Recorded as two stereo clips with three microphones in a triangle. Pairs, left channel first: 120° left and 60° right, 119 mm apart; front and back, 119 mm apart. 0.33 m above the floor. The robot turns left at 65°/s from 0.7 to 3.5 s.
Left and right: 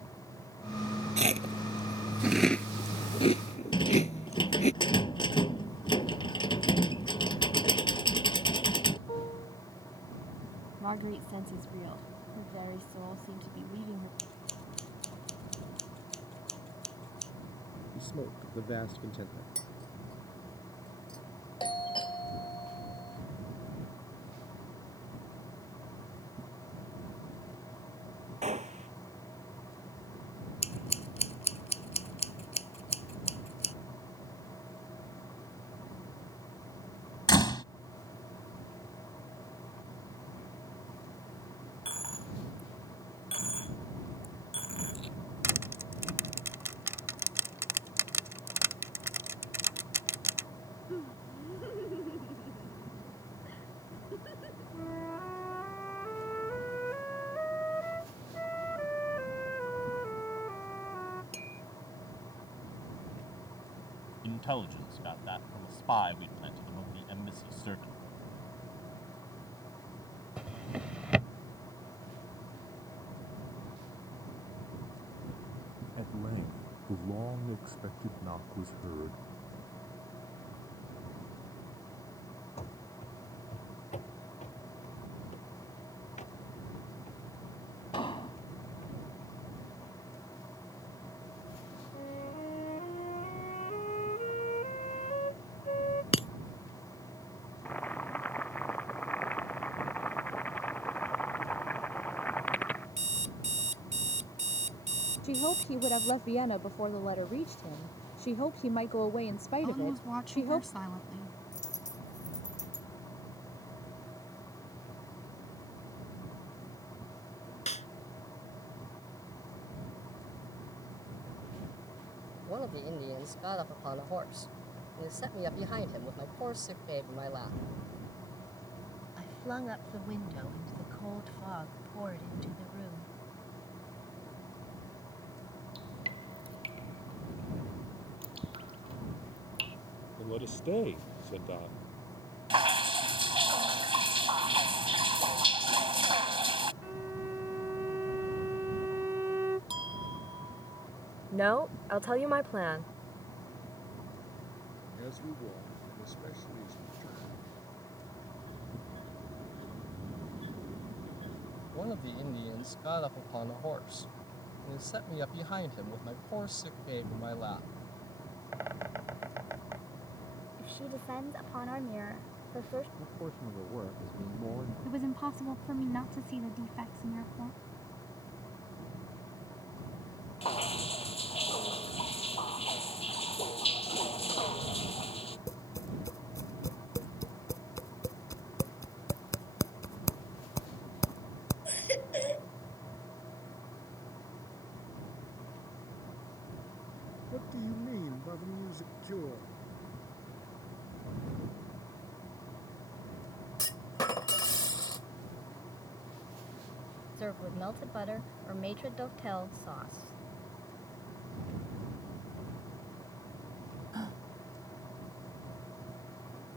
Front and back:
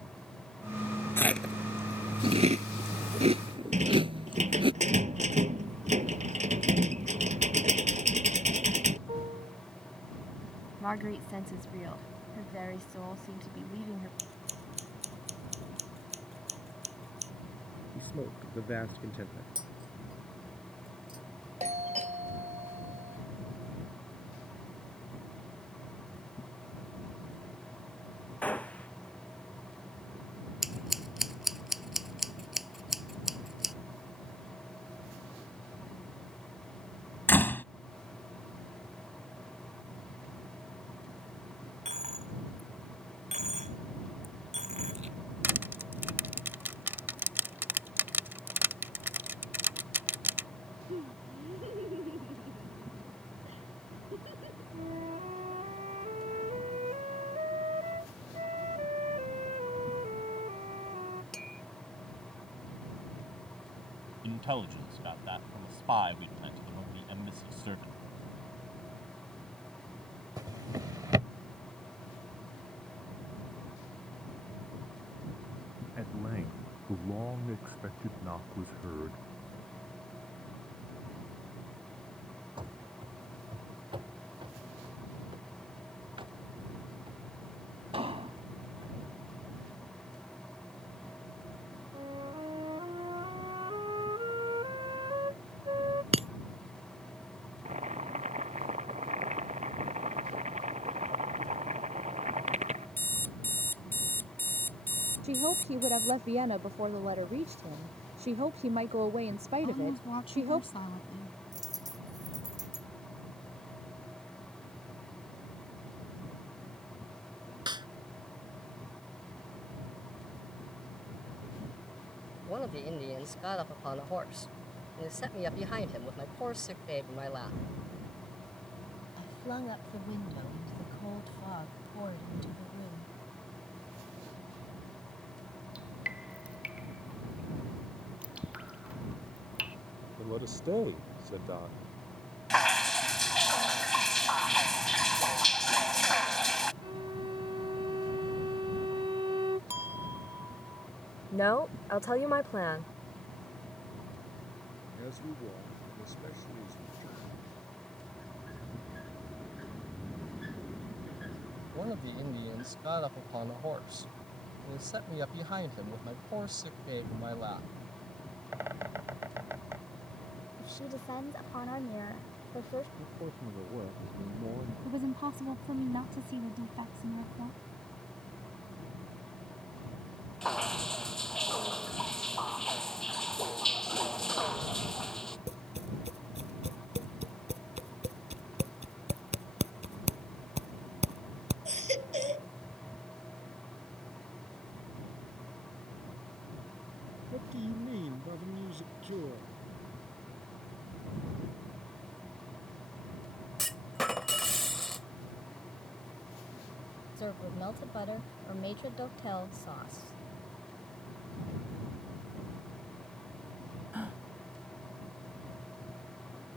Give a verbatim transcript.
Marguerite senses reeled. Her very soul seemed to be leaving her. He smoked with a vast contentment. Intelligence got that from a spy we'd planted among the embassy servant. At length, the long-expected knock was heard. She hoped he would have left Vienna before the letter reached him. She hoped he might go away in spite of it. She hoped silently. One of the Indians got up upon a horse, and they set me up behind him with my poor sick babe in my lap. I flung up the window, and the cold fog poured into the room. Let us stay, said Dot. No, I'll tell you my plan. As you walk, especially as you turn. One of the Indians got up upon a horse, and they set me up behind him with my poor sick babe in my lap. She descends upon our mirror. Her first portion of her work is being more. It was impossible for me not to see the defects in her form. What do you mean by the music cure? Served with melted butter or maitre d'hotel sauce.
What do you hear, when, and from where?
1.2 s chewing: 70° right; by 4.7 s 140° left
3.7 s a rattle: 170° left
9.1 s a piano: 155° left
10.8 s a woman speaking: 85° right
14.2 s scissors: 155° right
17.9 s a man speaking: 75° left
19.6 s tapping: 160° right
21.6 s a doorbell: 165° left
28.4 s a gunshot: 80° right
30.6 s scissors: 95° left
37.3 s a door slam: 70° left
41.9 s a dropped coin: 160° left
45.4 s crushing: 115° right
50.9 s laughter: 165° right
54.7 s a flute: 165° right
61.3 s tapping: 85° right
64.2 s a man speaking: 155° left
70.4 s a drawer: 135° right
76.0 s a man speaking: 105° right
82.6 s running footsteps: 135° left
87.9 s an explosion: 155° left
91.9 s a flute: 135° left
96.1 s breaking glass: 155° left
97.7 s boiling: 165° right
103.0 s an alarm clock: 75° right
105.2 s a woman speaking: 150° left
109.6 s a woman speaking: 30° left
111.5 s a dropped coin: 125° left
117.7 s a snare drum: 130° left
122.5 s a man speaking: 80° right
129.2 s a woman speaking: 20° left
135.8 s dripping: 100° right
140.2 s a man speaking: 120° left
142.5 s dripping: 85° right
146.8 s a violin: 130° right
149.7 s a clink: 110° right
151.3 s a woman speaking: 10° right
155.0 s a man speaking: 60° left
158.0 s a sliding door: 90° right
161.7 s a man speaking: 150° left
168.5 s a bird: 120° right
170.6 s a woman speaking: straight ahead
173.0 s a man speaking: 145° right
174.8 s a woman speaking: 140° right
180.4 s dripping: 85° left
185.5 s tapping: straight behind
191.7 s a baby crying: 165° right
197.3 s a man speaking: 175° right
203.6 s a clunk: 85° left
207.2 s a woman speaking: 15° left
213.9 s a gasp: 105° right